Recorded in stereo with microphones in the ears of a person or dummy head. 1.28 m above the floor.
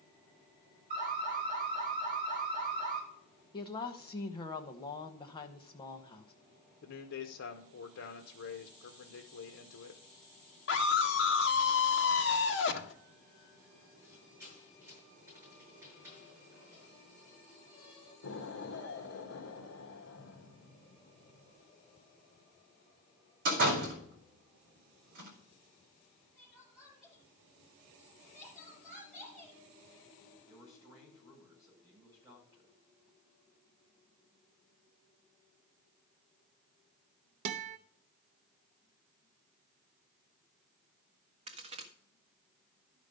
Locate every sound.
0.9 s an alarm: 35° right (ahead or behind), 3.5 m
3.5 s a woman speaking: 20° left (ahead or behind), 1.1 m
6.8 s a man speaking: 75° left (ahead or behind), 1.1 m
10.7 s a scream: 55° left (ahead or behind), 1.9 m
14.0 s a squeak: 15° right (ahead or behind), 7.5 m
18.2 s an explosion: 70° left (ahead or behind), 1.5 m
23.4 s a door slam: 50° right (ahead or behind), 2 m
26.4 s crying: centre (ahead or behind), 6 m
30.5 s a man speaking: 20° right (ahead or behind), 6.5 m
37.5 s a guitar: 45° right (ahead or behind), 0.5 m
41.5 s a crack: 30° right (ahead or behind), 1.1 m